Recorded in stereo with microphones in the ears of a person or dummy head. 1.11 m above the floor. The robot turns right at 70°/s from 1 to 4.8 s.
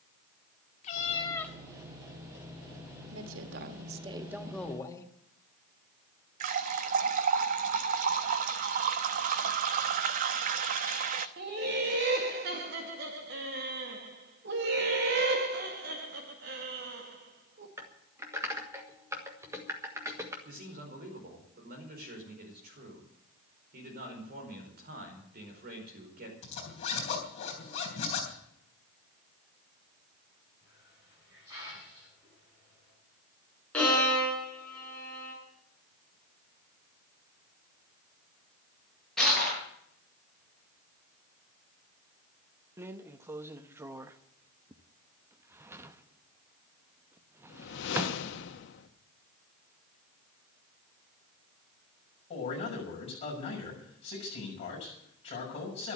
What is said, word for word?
Miss you, darling. Stay. Don't go away. This seems unbelievable, but Leonard assures me it is true. He did not inform me at the time, being afraid to get... and close in a drawer. Or in other words, of niter, sixteen parts, charcoal, seven.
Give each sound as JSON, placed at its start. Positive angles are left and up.
{"t": 0.8, "sound": "a cat meowing", "azimuth_deg": 135, "distance_m": 1.3}
{"t": 3.1, "sound": "a woman speaking", "azimuth_deg": -95, "distance_m": 1.9}
{"t": 6.4, "sound": "a running tap", "side_deg": -50, "distance_m": 0.8}
{"t": 11.4, "sound": "laughter", "side_deg": -60, "distance_m": 1.9}
{"t": 17.8, "sound": "typing on a keyboard", "side_deg": -15, "distance_m": 1.4}
{"t": 20.4, "sound": "a man speaking", "side_deg": -50, "distance_m": 5.0}
{"t": 26.4, "sound": "a zipper", "side_deg": 40, "distance_m": 3.5}
{"t": 30.6, "sound": "a hiss", "side_deg": -20, "distance_m": 10.0}
{"t": 33.7, "sound": "a violin", "side_deg": 5, "distance_m": 6.0}
{"t": 39.2, "sound": "crushing", "side_deg": 0, "distance_m": 9.5}
{"t": 42.8, "sound": "a drawer", "side_deg": -15, "distance_m": 0.6}
{"t": 47.5, "sound": "a whoosh", "side_deg": 75, "distance_m": 1.2}
{"t": 52.3, "sound": "a man speaking", "side_deg": 35, "distance_m": 6.0}